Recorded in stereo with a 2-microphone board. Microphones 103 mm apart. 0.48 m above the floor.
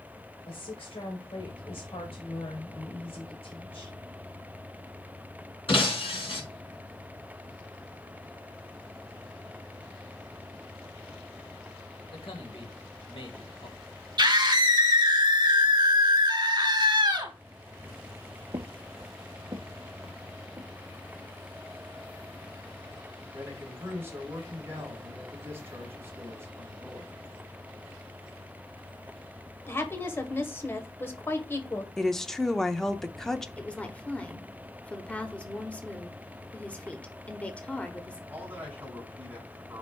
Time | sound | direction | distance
0.5 | a woman speaking | 65° left (ahead or behind) | 1.6 m
5.7 | breaking glass | 60° left (ahead or behind) | 3 m
12.1 | a man speaking | 60° left (ahead or behind) | 2 m
14.2 | a scream | 45° right (ahead or behind) | 1.7 m
18.5 | footsteps | 55° right (ahead or behind) | 0.7 m
23.3 | a man speaking | 25° right (ahead or behind) | 4.5 m
29.7 | a woman speaking | 25° left (ahead or behind) | 1.7 m
32.0 | a woman speaking | 5° left (ahead or behind) | 0.7 m
33.6 | a woman speaking | 15° left (ahead or behind) | 1.2 m
38.3 | a man speaking | 20° right (ahead or behind) | 4.5 m